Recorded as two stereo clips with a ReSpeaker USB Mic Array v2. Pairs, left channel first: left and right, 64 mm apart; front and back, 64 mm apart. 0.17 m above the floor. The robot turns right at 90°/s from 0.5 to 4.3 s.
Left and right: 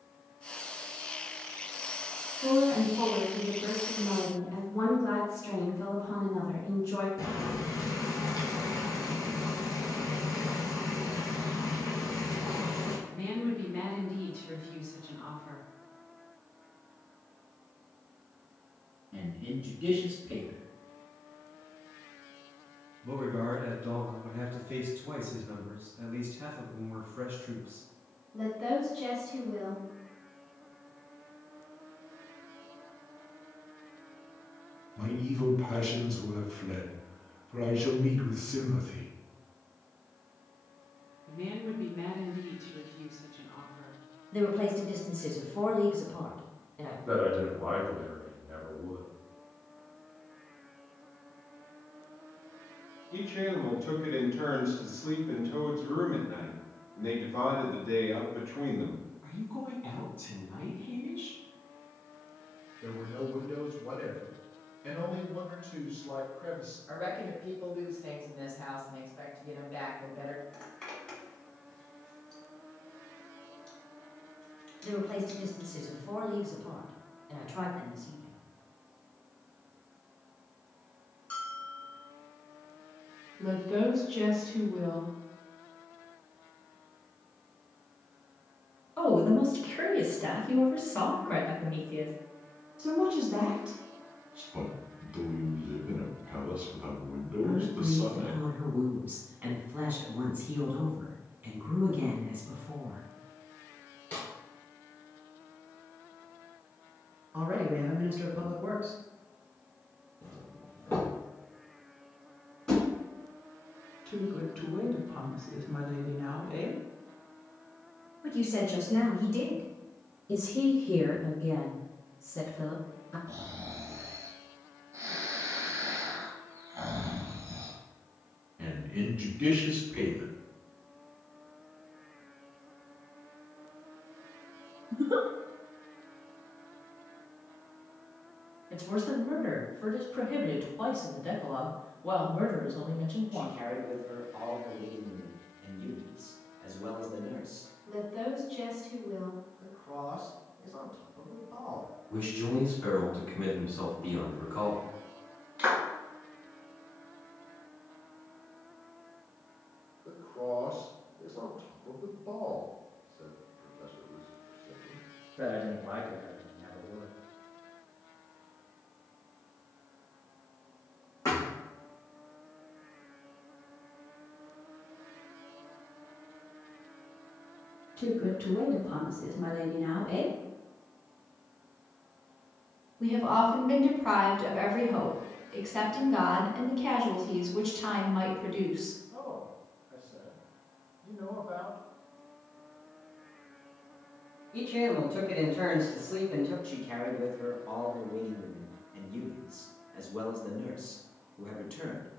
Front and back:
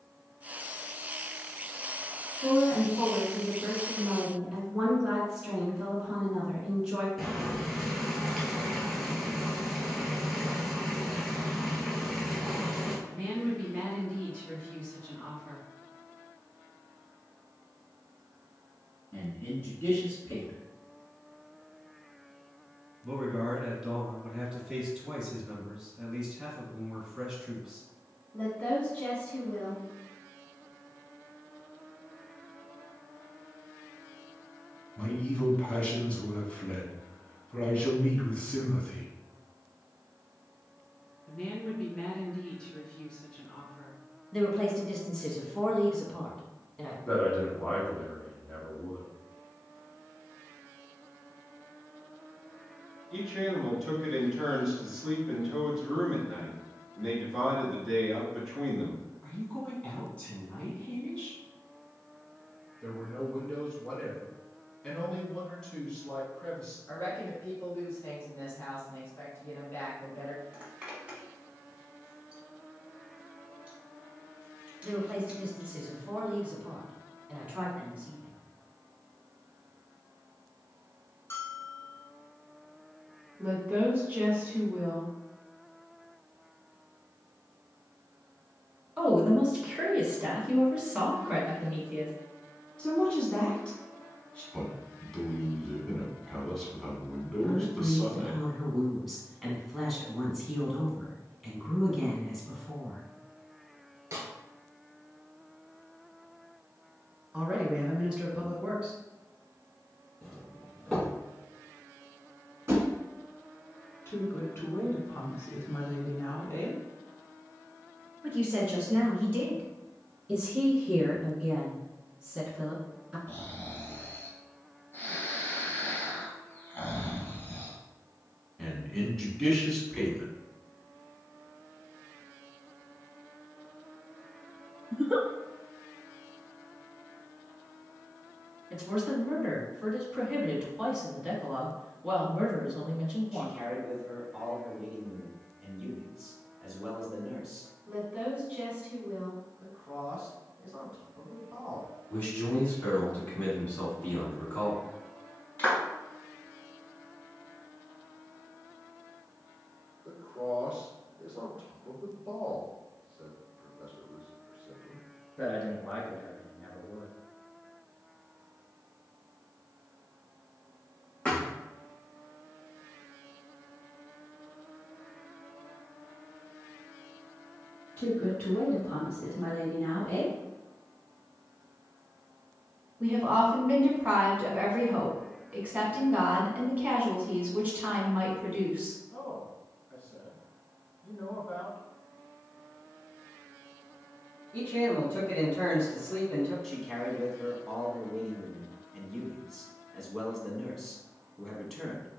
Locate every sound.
2.4 s a woman speaking: 60° right, 1.8 m; by 7.1 s 105° left, 1.8 m
7.2 s boiling: 95° left, 1.0 m
13.1 s a woman speaking: 45° left, 1.5 m
19.1 s a man speaking: 20° right, 1.8 m
23.0 s a man speaking: 105° right, 1.6 m
28.3 s a woman speaking: 5° right, 1.0 m
35.0 s a man speaking: 20° left, 1.1 m
41.3 s a woman speaking: 75° left, 1.5 m
44.3 s a woman speaking: 70° left, 1.0 m
47.1 s a man speaking: 10° right, 1.0 m
53.1 s a man speaking: 100° left, 1.7 m
59.2 s a woman speaking: 55° left, 1.2 m
62.8 s a man speaking: 60° left, 1.1 m
66.9 s a woman speaking: 35° left, 1.6 m
70.5 s a zipper: 140° left, 1.4 m
74.8 s a woman speaking: 165° left, 1.2 m
81.3 s a bell: 25° left, 0.7 m
83.4 s a woman speaking: 175° left, 1.1 m
89.0 s a woman speaking: 125° left, 1.4 m
92.8 s a woman speaking: 45° right, 1.5 m
94.5 s a man speaking: 75° right, 1.2 m
97.3 s a woman speaking: 90° right, 1.4 m
104.1 s a snare drum: 145° left, 1.1 m
107.3 s a man speaking: 115° right, 1.4 m
110.2 s a doorbell: 80° left, 1.6 m
112.7 s a whoosh: 160° left, 1.5 m
114.0 s a woman speaking: 15° left, 1.4 m
118.2 s a woman speaking: 125° left, 1.7 m
120.3 s a woman speaking: 115° left, 1.5 m
123.3 s snoring: 50° right, 0.8 m
128.6 s a man speaking: 80° right, 1.1 m
134.9 s a giggle: 105° right, 0.5 m
138.7 s a woman speaking: 115° left, 1.5 m
143.3 s a man speaking: 125° right, 1.4 m
147.9 s a woman speaking: 160° right, 1.2 m
149.6 s a man speaking: 140° left, 1.8 m
152.1 s a man speaking: 50° left, 2.0 m
155.6 s a clap: 35° right, 1.2 m
160.1 s a man speaking: 115° left, 1.8 m
165.4 s a man speaking: 60° right, 1.3 m
171.2 s a thud: 70° left, 2.0 m
178.0 s a woman speaking: 55° left, 1.9 m
183.0 s a woman speaking: 170° left, 1.1 m
189.1 s a man speaking: 30° right, 1.3 m
194.5 s a man speaking: 35° left, 1.3 m
196.6 s a man speaking: 90° left, 1.0 m